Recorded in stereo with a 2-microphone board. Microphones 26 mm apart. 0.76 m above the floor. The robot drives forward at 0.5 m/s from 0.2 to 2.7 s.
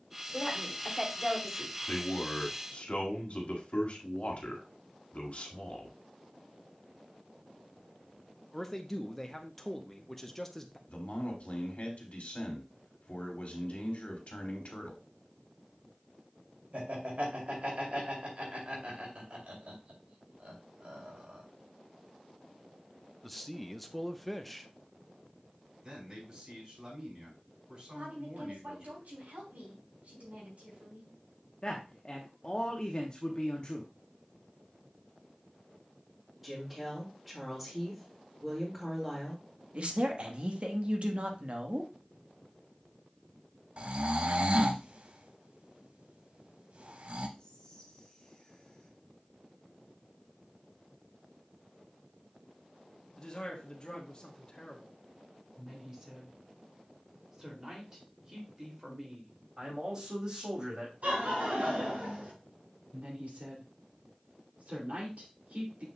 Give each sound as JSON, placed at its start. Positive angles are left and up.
{"t": 0.3, "sound": "a woman speaking", "side_deg": 0, "distance_m": 2.5}
{"t": 1.9, "sound": "a man speaking", "side_deg": 60, "distance_m": 1.6}
{"t": 8.5, "sound": "a man speaking", "side_deg": 10, "distance_m": 0.6}
{"t": 10.9, "sound": "a man speaking", "side_deg": 60, "distance_m": 2.0}
{"t": 16.7, "sound": "laughter", "side_deg": -60, "distance_m": 2.5}
{"t": 23.2, "sound": "a man speaking", "side_deg": 5, "distance_m": 0.6}
{"t": 25.8, "sound": "a man speaking", "side_deg": -30, "distance_m": 5.5}
{"t": 27.9, "sound": "a woman speaking", "side_deg": -75, "distance_m": 4.0}
{"t": 31.6, "sound": "a man speaking", "side_deg": 35, "distance_m": 0.9}
{"t": 36.4, "sound": "a woman speaking", "side_deg": -5, "distance_m": 2.5}
{"t": 39.7, "sound": "a man speaking", "side_deg": -50, "distance_m": 1.1}
{"t": 43.8, "sound": "snoring", "side_deg": -50, "distance_m": 0.8}
{"t": 47.4, "sound": "whispering", "side_deg": 30, "distance_m": 2.5}
{"t": 53.1, "sound": "a man speaking", "side_deg": 25, "distance_m": 1.2}
{"t": 55.6, "sound": "a woman speaking", "side_deg": -20, "distance_m": 2.5}
{"t": 59.6, "sound": "a man speaking", "side_deg": -25, "distance_m": 4.5}
{"t": 61.0, "sound": "laughter", "side_deg": -75, "distance_m": 4.5}
{"t": 62.9, "sound": "a woman speaking", "side_deg": -75, "distance_m": 2.5}